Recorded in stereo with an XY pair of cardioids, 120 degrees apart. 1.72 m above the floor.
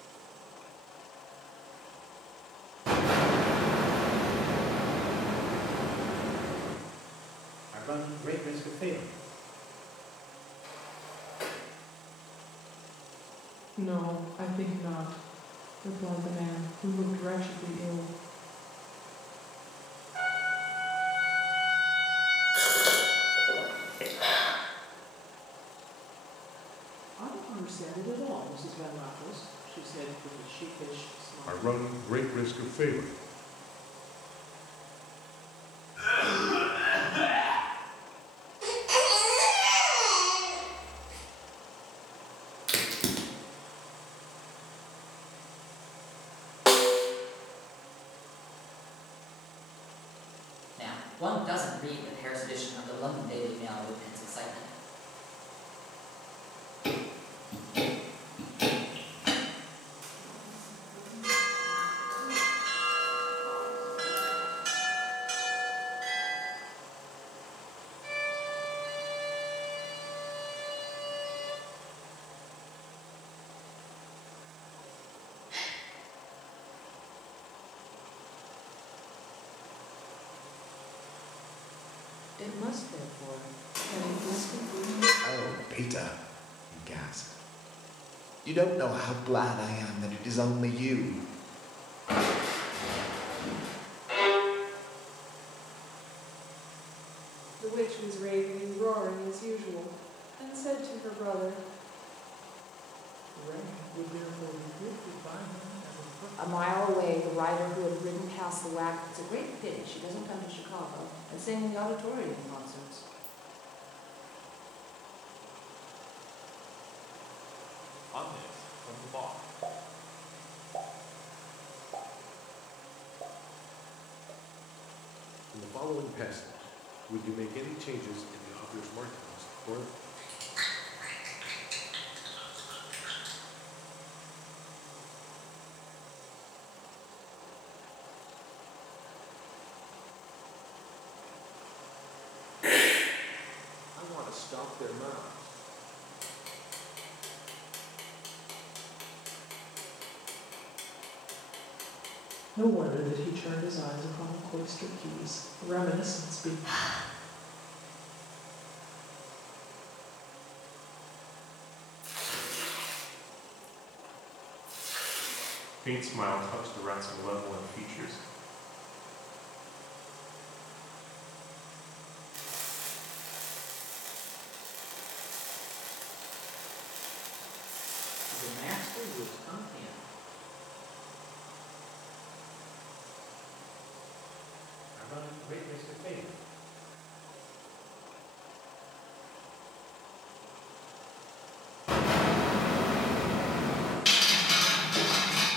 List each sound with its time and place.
2.9 s an explosion: 55° right, 1.4 m
7.7 s a man speaking: 65° right, 1.1 m
10.6 s a sliding door: 60° left, 1.2 m
13.8 s a woman speaking: 5° left, 0.6 m
20.1 s a trumpet: 50° right, 1.4 m
22.5 s a gasp: 20° left, 0.8 m
27.2 s a woman speaking: 50° right, 1.9 m
31.5 s a man speaking: 60° left, 0.6 m
36.0 s a cough: 45° left, 1.8 m
38.6 s a baby crying: 65° right, 1.8 m
42.7 s a crack: 40° right, 0.8 m
46.7 s a snare drum: 5° left, 0.6 m
50.8 s a man speaking: 10° right, 1.7 m
56.8 s ticking: 20° left, 1.6 m
60.0 s a chime: 65° right, 0.7 m
68.0 s a violin: 30° right, 0.8 m
75.5 s a gasp: 50° right, 1.1 m
82.4 s a woman speaking: 15° left, 0.7 m
83.8 s a chime: 60° left, 0.7 m
85.2 s a man speaking: 10° left, 0.7 m
92.1 s crushing: 50° left, 1.4 m
94.1 s a violin: 15° left, 0.8 m
97.6 s a woman speaking: 55° right, 1.0 m
103.4 s a woman speaking: 55° right, 0.6 m
106.4 s a woman speaking: 35° left, 0.7 m
109.1 s a woman speaking: 60° left, 0.6 m
113.2 s a ringtone: 15° left, 1.8 m
118.1 s a man speaking: 25° left, 0.6 m
119.6 s a pop: 70° right, 0.5 m
125.5 s a man speaking: 55° left, 0.6 m
130.2 s chewing: 60° right, 1.3 m
142.6 s a hiss: 30° left, 1.8 m
143.9 s a man speaking: 60° right, 0.8 m
146.2 s ticking: 35° left, 1.1 m
152.6 s a woman speaking: 10° left, 1.4 m
156.6 s breathing: 15° left, 1.9 m
162.0 s tearing paper: 20° right, 0.6 m
165.8 s a man speaking: 5° right, 1.3 m
172.3 s frying: 65° right, 0.8 m
178.3 s a man speaking: 60° right, 1.1 m
184.9 s a man speaking: 10° right, 1.4 m
191.9 s an explosion: 45° left, 1.3 m
194.1 s dripping: 15° left, 1.3 m